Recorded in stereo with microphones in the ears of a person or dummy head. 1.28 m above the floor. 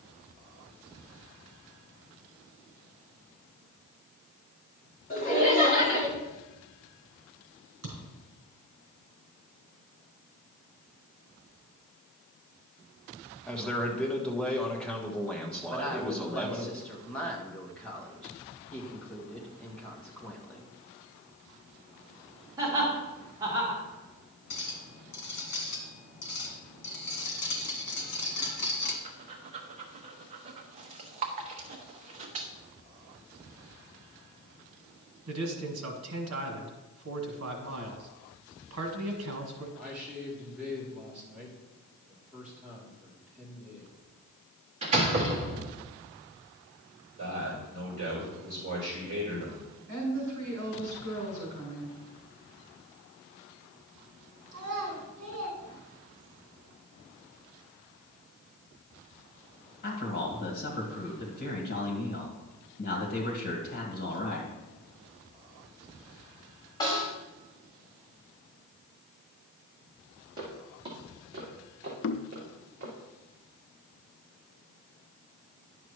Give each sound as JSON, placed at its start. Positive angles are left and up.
{"t": 5.1, "sound": "laughter", "side_deg": 45, "distance_m": 3.0}
{"t": 7.8, "sound": "a thud", "side_deg": -60, "distance_m": 3.5}
{"t": 13.5, "sound": "a man speaking", "side_deg": 5, "distance_m": 1.4}
{"t": 15.7, "sound": "a woman speaking", "side_deg": 5, "distance_m": 1.7}
{"t": 22.6, "sound": "laughter", "side_deg": -20, "distance_m": 3.5}
{"t": 24.5, "sound": "a clink", "side_deg": 60, "distance_m": 1.6}
{"t": 29.1, "sound": "breathing", "side_deg": -40, "distance_m": 1.0}
{"t": 35.3, "sound": "a man speaking", "side_deg": -70, "distance_m": 1.8}
{"t": 39.8, "sound": "a man speaking", "side_deg": -10, "distance_m": 3.0}
{"t": 44.8, "sound": "a door slam", "side_deg": -35, "distance_m": 1.5}
{"t": 47.2, "sound": "a man speaking", "side_deg": -40, "distance_m": 4.5}
{"t": 49.9, "sound": "a woman speaking", "side_deg": -60, "distance_m": 4.0}
{"t": 54.5, "sound": "a child speaking", "side_deg": -60, "distance_m": 3.5}
{"t": 59.8, "sound": "a man speaking", "side_deg": 50, "distance_m": 2.0}
{"t": 66.8, "sound": "a snare drum", "side_deg": 25, "distance_m": 3.0}
{"t": 70.4, "sound": "footsteps", "side_deg": -20, "distance_m": 2.0}
{"t": 72.0, "sound": "knocking", "side_deg": 65, "distance_m": 0.5}